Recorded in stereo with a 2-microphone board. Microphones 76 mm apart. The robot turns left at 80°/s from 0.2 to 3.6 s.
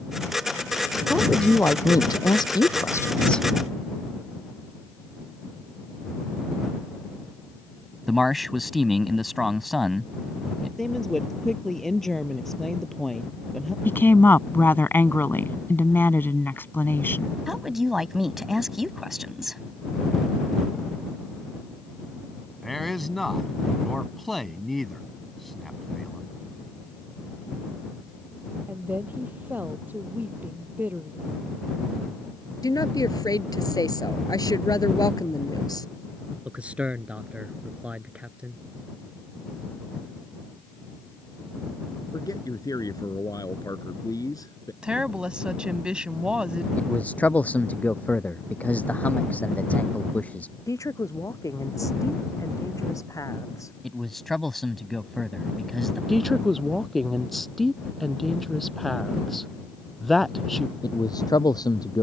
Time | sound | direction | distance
1.1 | a woman speaking | 170° right | ?
8.1 | a man speaking | centre (ahead or behind) | ?
10.8 | a woman speaking | 5° left (ahead or behind) | ?
13.8 | a woman speaking | 30° left (ahead or behind) | ?
17.5 | a woman speaking | 5° right (ahead or behind) | ?
22.6 | a man speaking | centre (ahead or behind) | ?
28.7 | a woman speaking | 25° right (ahead or behind) | ?
32.6 | a woman speaking | 65° left (ahead or behind) | ?
36.5 | a man speaking | 20° right (ahead or behind) | ?
42.1 | a man speaking | 60° left (ahead or behind) | ?
44.8 | a woman speaking | 15° right (ahead or behind) | ?
46.8 | a man speaking | 20° left (ahead or behind) | ?
50.7 | a woman speaking | 50° left (ahead or behind) | ?
53.8 | a man speaking | centre (ahead or behind) | ?
56.1 | a woman speaking | centre (ahead or behind) | ?
60.8 | a man speaking | 65° left (ahead or behind) | ?